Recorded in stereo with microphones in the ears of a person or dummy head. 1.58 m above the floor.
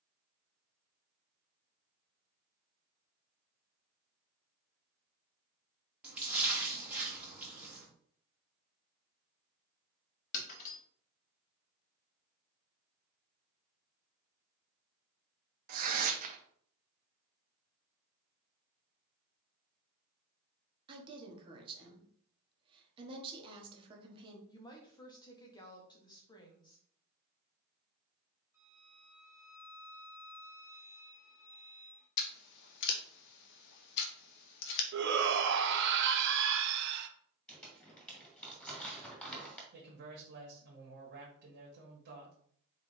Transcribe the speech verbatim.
I did encourage him. And then she asked if her companion. You might first take a gallop to the springs. They conversed less and were more wrapped in their own thought.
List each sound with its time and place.
6.0 s a splash: 10° right (ahead or behind), 1.5 m
10.3 s breaking glass: 40° left (ahead or behind), 1.2 m
15.7 s tearing paper: 50° right (ahead or behind), 0.6 m
20.9 s a woman speaking: 30° right (ahead or behind), 1.2 m
24.5 s a woman speaking: 20° left (ahead or behind), 1.0 m
28.5 s a violin: 10° right (ahead or behind), 1.8 m
32.2 s scissors: 65° left (ahead or behind), 0.9 m
34.9 s a shout: 60° right (ahead or behind), 0.8 m
37.5 s crumpling: 5° left (ahead or behind), 2 m
39.7 s a man speaking: 60° right (ahead or behind), 1.4 m